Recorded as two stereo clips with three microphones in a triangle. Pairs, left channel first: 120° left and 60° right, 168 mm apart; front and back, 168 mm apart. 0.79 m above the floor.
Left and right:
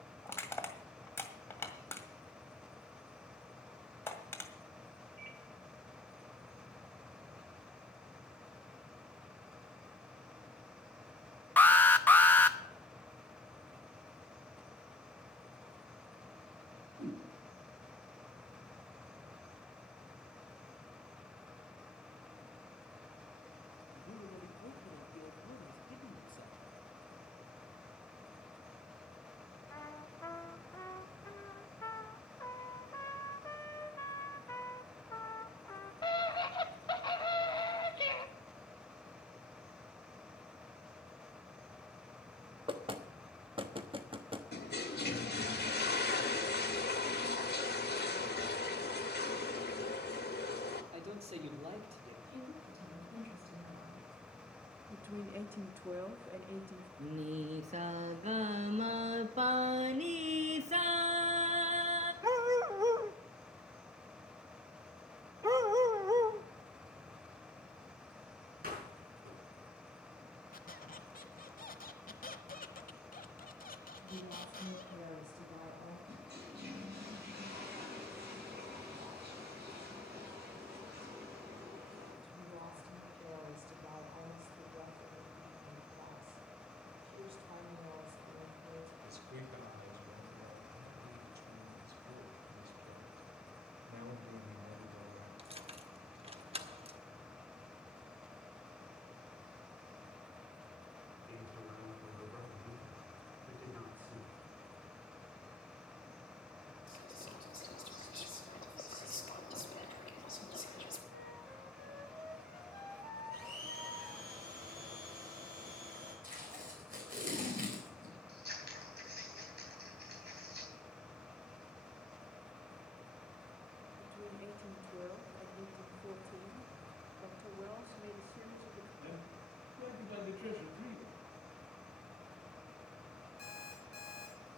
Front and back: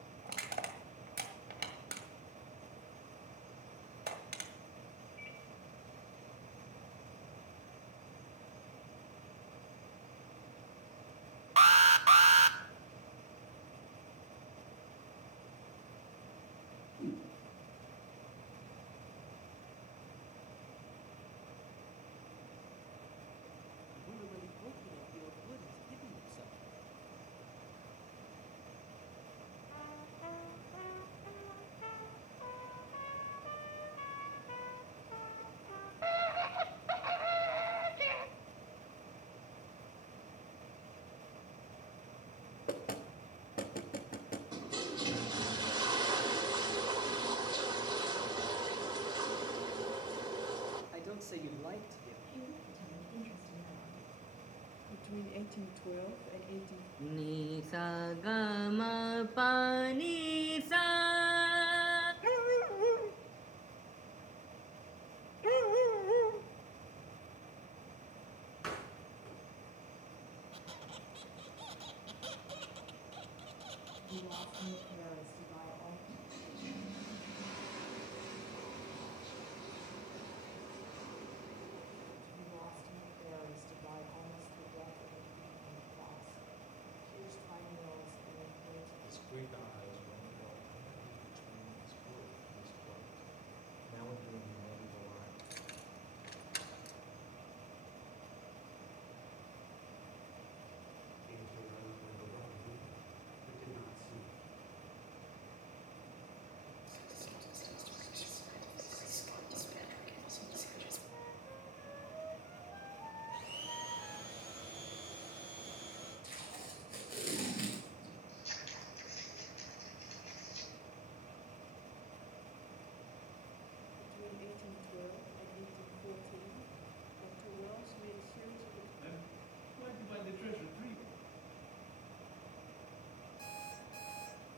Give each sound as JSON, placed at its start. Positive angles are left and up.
{"t": 0.2, "sound": "crushing", "azimuth_deg": -165, "distance_m": 1.7}
{"t": 5.2, "sound": "a microwave", "azimuth_deg": -145, "distance_m": 5.0}
{"t": 11.6, "sound": "an alarm", "azimuth_deg": -170, "distance_m": 0.9}
{"t": 17.0, "sound": "a whoosh", "azimuth_deg": -70, "distance_m": 7.0}
{"t": 23.9, "sound": "a man speaking", "azimuth_deg": 85, "distance_m": 1.4}
{"t": 29.7, "sound": "a trumpet", "azimuth_deg": 45, "distance_m": 0.9}
{"t": 36.0, "sound": "a scream", "azimuth_deg": 135, "distance_m": 1.1}
{"t": 42.7, "sound": "knocking", "azimuth_deg": -5, "distance_m": 1.1}
{"t": 44.5, "sound": "a toilet flushing", "azimuth_deg": 115, "distance_m": 1.4}
{"t": 50.9, "sound": "a man speaking", "azimuth_deg": -110, "distance_m": 1.9}
{"t": 52.3, "sound": "a woman speaking", "azimuth_deg": -40, "distance_m": 5.5}
{"t": 54.9, "sound": "a woman speaking", "azimuth_deg": 15, "distance_m": 1.4}
{"t": 57.0, "sound": "singing", "azimuth_deg": -85, "distance_m": 0.9}
{"t": 62.2, "sound": "a dog barking", "azimuth_deg": 10, "distance_m": 0.6}
{"t": 68.6, "sound": "a door slam", "azimuth_deg": -85, "distance_m": 6.0}
{"t": 70.5, "sound": "a squeak", "azimuth_deg": 135, "distance_m": 0.9}
{"t": 74.0, "sound": "a woman speaking", "azimuth_deg": -80, "distance_m": 8.5}
{"t": 76.1, "sound": "a toilet flushing", "azimuth_deg": -65, "distance_m": 6.0}
{"t": 82.2, "sound": "a woman speaking", "azimuth_deg": -115, "distance_m": 3.0}
{"t": 89.0, "sound": "a man speaking", "azimuth_deg": -65, "distance_m": 3.0}
{"t": 95.4, "sound": "keys jangling", "azimuth_deg": -5, "distance_m": 1.0}
{"t": 101.2, "sound": "a man speaking", "azimuth_deg": -140, "distance_m": 6.5}
{"t": 106.9, "sound": "whispering", "azimuth_deg": 170, "distance_m": 1.3}
{"t": 111.1, "sound": "a flute", "azimuth_deg": -70, "distance_m": 2.0}
{"t": 113.3, "sound": "a blender", "azimuth_deg": -80, "distance_m": 7.5}
{"t": 116.2, "sound": "tape being pulled", "azimuth_deg": -30, "distance_m": 4.5}
{"t": 118.3, "sound": "scissors", "azimuth_deg": -50, "distance_m": 4.0}
{"t": 124.0, "sound": "a woman speaking", "azimuth_deg": 15, "distance_m": 2.0}
{"t": 129.0, "sound": "a man speaking", "azimuth_deg": -85, "distance_m": 9.0}
{"t": 133.4, "sound": "an alarm clock", "azimuth_deg": -65, "distance_m": 5.5}